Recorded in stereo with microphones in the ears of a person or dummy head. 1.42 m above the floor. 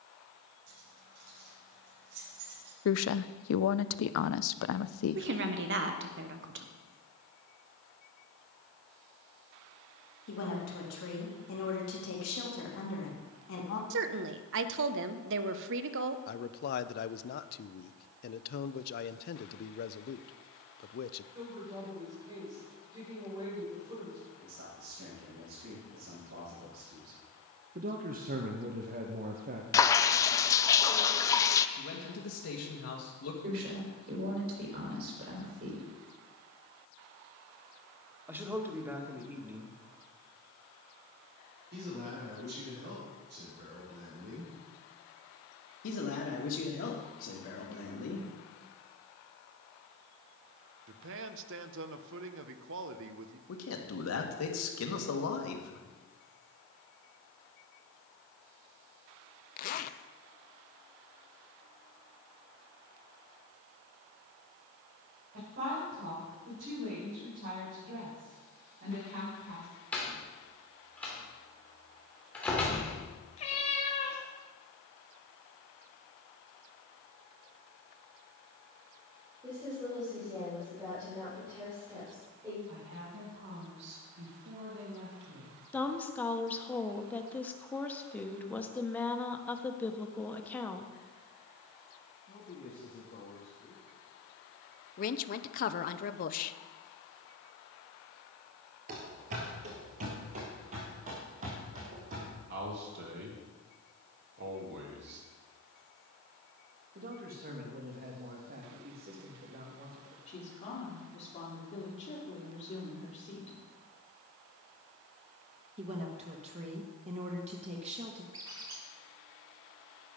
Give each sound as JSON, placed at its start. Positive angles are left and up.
{"t": 0.7, "sound": "keys jangling", "side_deg": -65, "distance_m": 6.0}
{"t": 2.9, "sound": "a woman speaking", "side_deg": 80, "distance_m": 0.6}
{"t": 5.2, "sound": "a woman speaking", "side_deg": -55, "distance_m": 1.0}
{"t": 10.3, "sound": "a woman speaking", "side_deg": 75, "distance_m": 3.0}
{"t": 13.9, "sound": "a woman speaking", "side_deg": -70, "distance_m": 0.9}
{"t": 16.3, "sound": "a man speaking", "side_deg": 55, "distance_m": 0.6}
{"t": 21.3, "sound": "a woman speaking", "side_deg": -15, "distance_m": 6.0}
{"t": 24.4, "sound": "a man speaking", "side_deg": -85, "distance_m": 5.5}
{"t": 27.8, "sound": "a man speaking", "side_deg": -35, "distance_m": 0.7}
{"t": 29.7, "sound": "dripping", "side_deg": 15, "distance_m": 0.7}
{"t": 31.8, "sound": "a man speaking", "side_deg": 80, "distance_m": 2.0}
{"t": 33.4, "sound": "a woman speaking", "side_deg": -55, "distance_m": 4.0}
{"t": 38.3, "sound": "a man speaking", "side_deg": -15, "distance_m": 1.5}
{"t": 41.7, "sound": "a man speaking", "side_deg": -45, "distance_m": 5.0}
{"t": 45.8, "sound": "a man speaking", "side_deg": 65, "distance_m": 1.8}
{"t": 50.9, "sound": "a man speaking", "side_deg": -70, "distance_m": 0.9}
{"t": 53.5, "sound": "a man speaking", "side_deg": 85, "distance_m": 1.9}
{"t": 59.6, "sound": "a zipper", "side_deg": 45, "distance_m": 0.6}
{"t": 65.3, "sound": "a woman speaking", "side_deg": -55, "distance_m": 6.0}
{"t": 69.9, "sound": "a door slam", "side_deg": 10, "distance_m": 2.5}
{"t": 73.4, "sound": "a cat meowing", "side_deg": 40, "distance_m": 2.0}
{"t": 79.4, "sound": "a woman speaking", "side_deg": -10, "distance_m": 5.0}
{"t": 82.7, "sound": "a woman speaking", "side_deg": -65, "distance_m": 2.5}
{"t": 85.7, "sound": "a woman speaking", "side_deg": 10, "distance_m": 1.2}
{"t": 92.3, "sound": "a man speaking", "side_deg": 45, "distance_m": 2.0}
{"t": 95.0, "sound": "a woman speaking", "side_deg": 45, "distance_m": 0.8}
{"t": 98.9, "sound": "running footsteps", "side_deg": -40, "distance_m": 1.9}
{"t": 102.5, "sound": "a man speaking", "side_deg": -65, "distance_m": 1.8}
{"t": 107.0, "sound": "a man speaking", "side_deg": -40, "distance_m": 2.5}
{"t": 110.3, "sound": "a woman speaking", "side_deg": 40, "distance_m": 3.5}
{"t": 115.8, "sound": "a woman speaking", "side_deg": -40, "distance_m": 1.5}
{"t": 118.3, "sound": "a squeak", "side_deg": -20, "distance_m": 1.5}